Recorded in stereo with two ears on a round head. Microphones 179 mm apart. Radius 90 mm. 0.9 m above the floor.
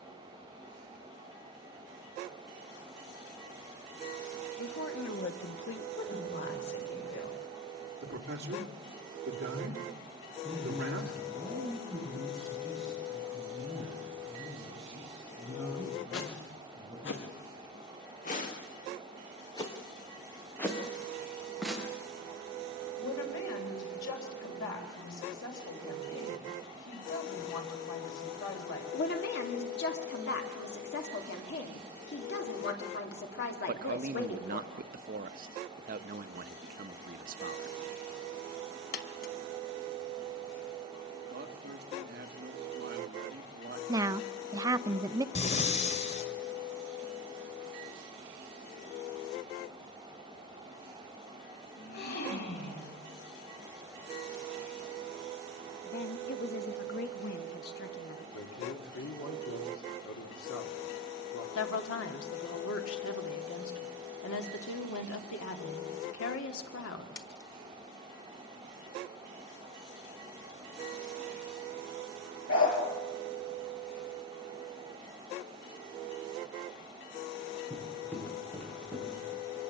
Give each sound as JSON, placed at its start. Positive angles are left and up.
{"t": 4.6, "sound": "a woman speaking", "side_deg": 70, "distance_m": 1.5}
{"t": 6.0, "sound": "a woman speaking", "side_deg": 60, "distance_m": 4.5}
{"t": 8.0, "sound": "a man speaking", "side_deg": -55, "distance_m": 2.5}
{"t": 10.4, "sound": "a man speaking", "side_deg": 0, "distance_m": 9.5}
{"t": 16.1, "sound": "footsteps", "side_deg": 75, "distance_m": 3.5}
{"t": 23.0, "sound": "a woman speaking", "side_deg": 75, "distance_m": 4.0}
{"t": 28.9, "sound": "a woman speaking", "side_deg": 55, "distance_m": 2.5}
{"t": 33.7, "sound": "a man speaking", "side_deg": -45, "distance_m": 0.6}
{"t": 38.9, "sound": "a dropped coin", "side_deg": 50, "distance_m": 1.5}
{"t": 41.3, "sound": "a man speaking", "side_deg": -50, "distance_m": 1.6}
{"t": 43.9, "sound": "a woman speaking", "side_deg": -15, "distance_m": 0.5}
{"t": 45.4, "sound": "breathing", "side_deg": 35, "distance_m": 1.7}
{"t": 51.8, "sound": "a gasp", "side_deg": 55, "distance_m": 5.0}
{"t": 55.9, "sound": "a woman speaking", "side_deg": 55, "distance_m": 1.5}
{"t": 58.3, "sound": "a man speaking", "side_deg": 75, "distance_m": 2.0}
{"t": 61.5, "sound": "a woman speaking", "side_deg": 75, "distance_m": 2.0}
{"t": 67.2, "sound": "a splash", "side_deg": 20, "distance_m": 1.3}
{"t": 72.5, "sound": "a dog barking", "side_deg": 80, "distance_m": 7.0}
{"t": 77.7, "sound": "footsteps", "side_deg": 10, "distance_m": 9.5}